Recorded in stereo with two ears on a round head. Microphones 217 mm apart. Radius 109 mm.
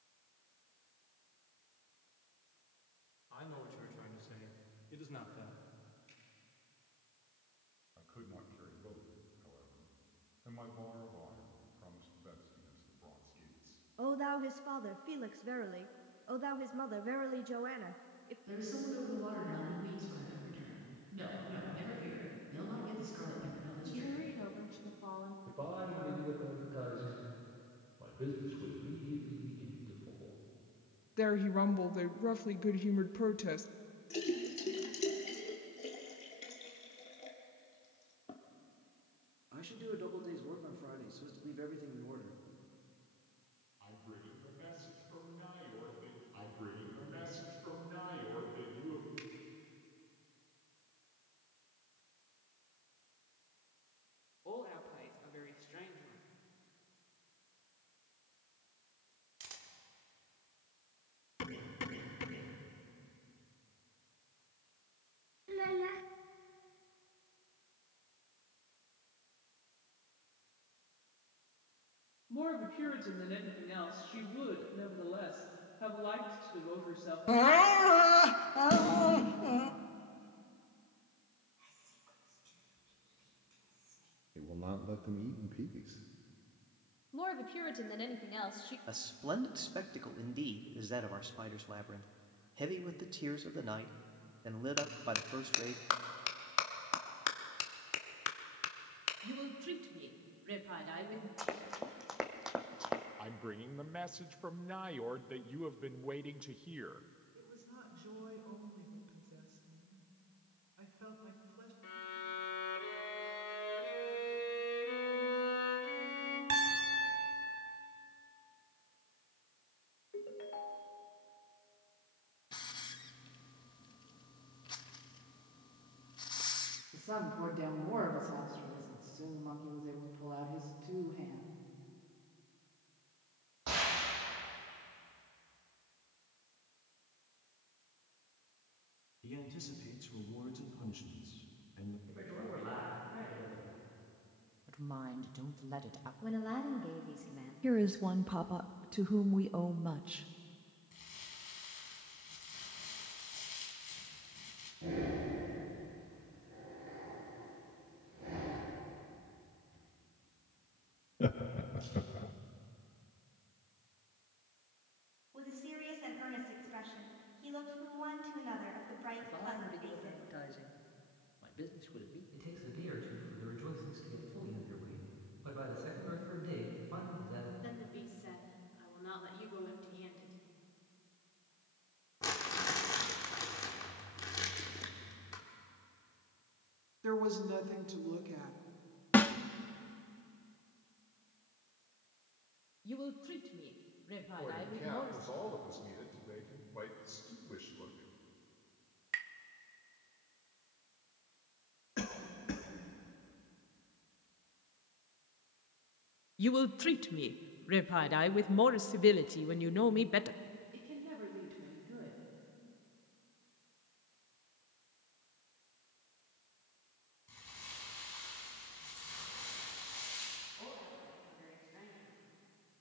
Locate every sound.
3.3 s a man speaking: 65° left (ahead or behind), 4 m; by 5.6 s 25° left (ahead or behind), 2.5 m
6.1 s a finger snap: 25° right (ahead or behind), 6 m
8.0 s a man speaking: 10° right (ahead or behind), 3.5 m
14.0 s a woman speaking: 40° right (ahead or behind), 0.5 m
18.5 s a woman speaking: 75° right (ahead or behind), 7.5 m
23.9 s a woman speaking: 60° left (ahead or behind), 1.7 m
25.5 s a man speaking: 15° right (ahead or behind), 4 m
31.2 s a woman speaking: 40° left (ahead or behind), 0.6 m
34.1 s a splash: 30° left (ahead or behind), 1.8 m
39.5 s a man speaking: 35° right (ahead or behind), 1.9 m
43.8 s a man speaking: 50° right (ahead or behind), 8.5 m
46.3 s a man speaking: 50° right (ahead or behind), 9.5 m
49.2 s a finger snap: 65° right (ahead or behind), 1.8 m
54.5 s a woman speaking: 30° left (ahead or behind), 2.5 m
59.4 s a camera shutter: 55° right (ahead or behind), 2 m
61.4 s hammering: 80° left, 5 m
65.5 s a child speaking: 40° right (ahead or behind), 0.8 m
72.3 s a woman speaking: 35° left (ahead or behind), 1.6 m
77.3 s crying: 25° left (ahead or behind), 0.6 m
78.7 s a snare drum: 80° right, 4 m
81.6 s whispering: 70° right (ahead or behind), 6.5 m
84.3 s a man speaking: 30° right (ahead or behind), 0.8 m
87.1 s a woman speaking: 20° left (ahead or behind), 1.3 m
88.9 s a man speaking: 20° right (ahead or behind), 1.0 m
94.8 s a clap: 65° left (ahead or behind), 1.3 m
99.2 s a woman speaking: 55° right (ahead or behind), 2 m
101.4 s running footsteps: centre (ahead or behind), 2 m; by 103.0 s 5° right (ahead or behind), 1.2 m
103.2 s a man speaking: 5° right (ahead or behind), 0.6 m
107.3 s a woman speaking: 70° right (ahead or behind), 2.5 m
111.8 s a violin: 65° left (ahead or behind), 2.5 m
116.5 s a piano: 65° right (ahead or behind), 2 m
120.1 s a ringtone: 50° left (ahead or behind), 1.7 m
122.5 s a hiss: 20° left (ahead or behind), 0.6 m
126.9 s a woman speaking: 35° right (ahead or behind), 2 m
133.7 s a gunshot: 80° right, 7 m
139.2 s a man speaking: 70° left (ahead or behind), 3 m
142.1 s a man speaking: 75° right (ahead or behind), 6.5 m
144.7 s a woman speaking: 15° right (ahead or behind), 1.1 m
146.2 s a woman speaking: centre (ahead or behind), 1.4 m
147.6 s a woman speaking: 5° right (ahead or behind), 0.6 m
150.9 s crumpling: 35° left (ahead or behind), 2.5 m
154.8 s breathing: 75° right (ahead or behind), 9.5 m
159.7 s a camera shutter: 50° right (ahead or behind), 9 m
161.2 s laughter: 30° left (ahead or behind), 0.7 m
165.3 s a woman speaking: 30° right (ahead or behind), 5 m
169.2 s a man speaking: 40° left (ahead or behind), 1.6 m
172.3 s a man speaking: 75° right (ahead or behind), 4.5 m
177.6 s a woman speaking: 50° left (ahead or behind), 2 m
182.2 s crumpling: 15° left (ahead or behind), 1.7 m
187.0 s a woman speaking: 60° right (ahead or behind), 1.4 m
189.1 s a snare drum: 5° left (ahead or behind), 0.6 m
192.8 s a woman speaking: 15° left (ahead or behind), 1.1 m
194.2 s a man speaking: 15° left (ahead or behind), 3.5 m
199.1 s tapping: 40° right (ahead or behind), 0.6 m
202.0 s a cough: 50° left (ahead or behind), 1.7 m
206.4 s a woman speaking: 50° left (ahead or behind), 0.6 m
210.7 s a woman speaking: 50° right (ahead or behind), 2 m
217.3 s crumpling: 10° left (ahead or behind), 7 m
220.6 s a woman speaking: 10° right (ahead or behind), 6 m